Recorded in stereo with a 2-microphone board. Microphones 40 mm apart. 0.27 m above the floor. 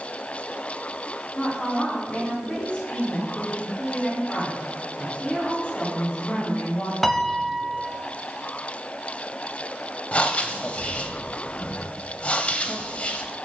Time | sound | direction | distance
1.4 | a woman speaking | 30° left (ahead or behind) | 2.5 m
7.0 | a piano | centre (ahead or behind) | 0.5 m
10.1 | breathing | 30° left (ahead or behind) | 0.6 m